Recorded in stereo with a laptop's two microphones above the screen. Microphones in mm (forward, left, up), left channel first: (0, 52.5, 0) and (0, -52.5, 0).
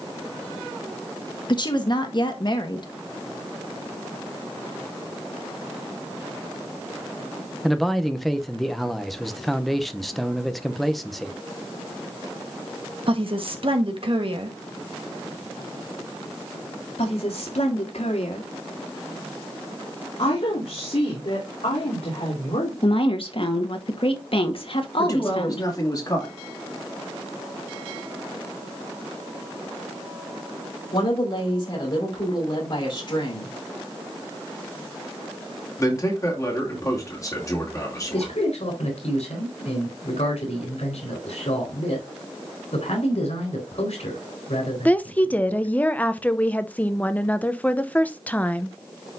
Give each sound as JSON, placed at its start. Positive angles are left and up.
{"t": 1.5, "sound": "a woman speaking", "side_deg": 45, "distance_m": 1.2}
{"t": 7.6, "sound": "a man speaking", "side_deg": 0, "distance_m": 0.6}
{"t": 13.1, "sound": "a woman speaking", "side_deg": -60, "distance_m": 1.4}
{"t": 17.0, "sound": "a woman speaking", "side_deg": 80, "distance_m": 2.5}
{"t": 20.2, "sound": "a woman speaking", "side_deg": 70, "distance_m": 3.5}
{"t": 22.8, "sound": "a woman speaking", "side_deg": 60, "distance_m": 1.4}
{"t": 25.0, "sound": "a man speaking", "side_deg": 35, "distance_m": 2.5}
{"t": 30.9, "sound": "a woman speaking", "side_deg": 50, "distance_m": 4.5}
{"t": 35.8, "sound": "a man speaking", "side_deg": 30, "distance_m": 2.5}
{"t": 38.1, "sound": "a man speaking", "side_deg": 85, "distance_m": 4.0}
{"t": 44.9, "sound": "a woman speaking", "side_deg": 15, "distance_m": 0.6}